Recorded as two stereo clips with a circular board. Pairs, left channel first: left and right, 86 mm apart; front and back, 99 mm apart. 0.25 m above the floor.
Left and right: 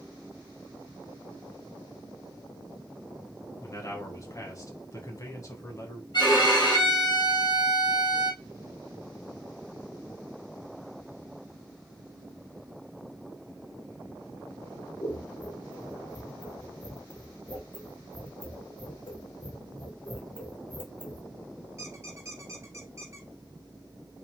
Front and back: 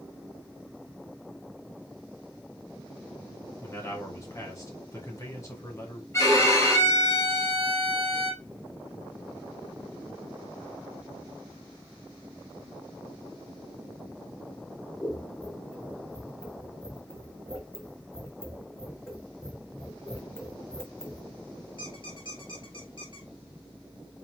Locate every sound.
3.6 s a man speaking: 50° left, 1.5 m
6.1 s a violin: 60° left, 1.5 m
15.0 s scissors: 80° left, 1.2 m
21.8 s a squeak: 35° right, 1.2 m